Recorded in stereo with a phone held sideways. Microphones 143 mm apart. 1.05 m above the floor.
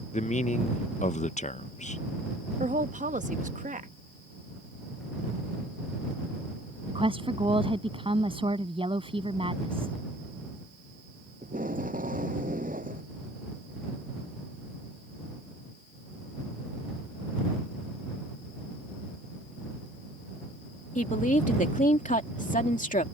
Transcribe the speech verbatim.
The meaning of the terms. Her whole policy was crack. The quest for gold had become a sort of yellow fever madness. He believed in the clean-cut, sudden stroke.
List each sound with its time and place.
0.1 s a man speaking: 60° left (ahead or behind)
2.6 s a woman speaking: 65° right (ahead or behind)
6.9 s a woman speaking: 40° right (ahead or behind)
11.4 s tape being pulled: 80° right
20.9 s a woman speaking: 70° left (ahead or behind)